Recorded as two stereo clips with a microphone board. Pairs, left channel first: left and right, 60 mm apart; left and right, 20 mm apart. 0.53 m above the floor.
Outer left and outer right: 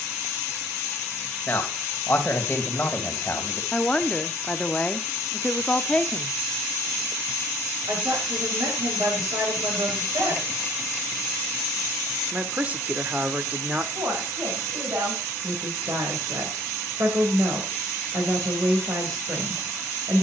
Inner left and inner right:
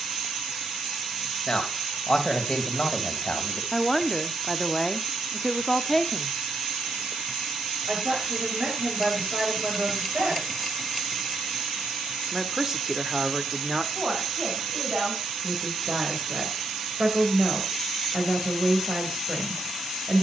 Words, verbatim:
Now, Arthur had been to Nottingham Town with the... I wonder, by the way, if it was all taken. I thought you had met him by the side of my brother's bed. My persecutor, however, did not... What? Here, here you go. Missus Dyer said. Freckles knelt, as at a wayside spring.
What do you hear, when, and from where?
1.5 s a man speaking: 30° left (ahead or behind), 2.5 m
3.7 s a woman speaking: 15° left (ahead or behind), 0.7 m
7.9 s a woman speaking: 80° right, 9.5 m
12.3 s a man speaking: 25° right (ahead or behind), 1.1 m
13.9 s a woman speaking: 75° right (ahead or behind), 4 m
15.4 s a woman speaking: 65° right (ahead or behind), 2.5 m